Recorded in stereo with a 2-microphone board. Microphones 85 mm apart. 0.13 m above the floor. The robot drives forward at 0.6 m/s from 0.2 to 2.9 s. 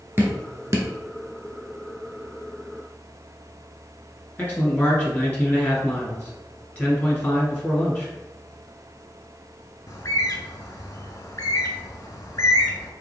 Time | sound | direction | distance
0.2 | dripping | 30° right (ahead or behind) | 1.0 m
4.4 | a man speaking | 20° left (ahead or behind) | 1.5 m
9.9 | a bird | 40° left (ahead or behind) | 0.6 m